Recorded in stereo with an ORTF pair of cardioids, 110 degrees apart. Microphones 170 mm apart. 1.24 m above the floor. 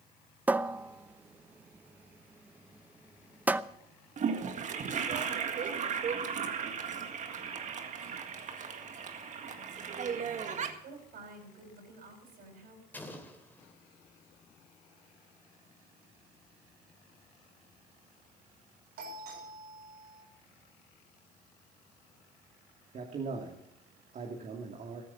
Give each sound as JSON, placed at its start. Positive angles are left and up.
{"t": 0.5, "sound": "a cupboard door", "azimuth_deg": -10, "distance_m": 0.7}
{"t": 4.2, "sound": "a toilet flushing", "azimuth_deg": -45, "distance_m": 1.9}
{"t": 10.8, "sound": "a woman speaking", "azimuth_deg": -60, "distance_m": 7.0}
{"t": 12.9, "sound": "an explosion", "azimuth_deg": 10, "distance_m": 3.0}
{"t": 19.0, "sound": "a doorbell", "azimuth_deg": -65, "distance_m": 7.0}
{"t": 22.9, "sound": "a man speaking", "azimuth_deg": -45, "distance_m": 2.5}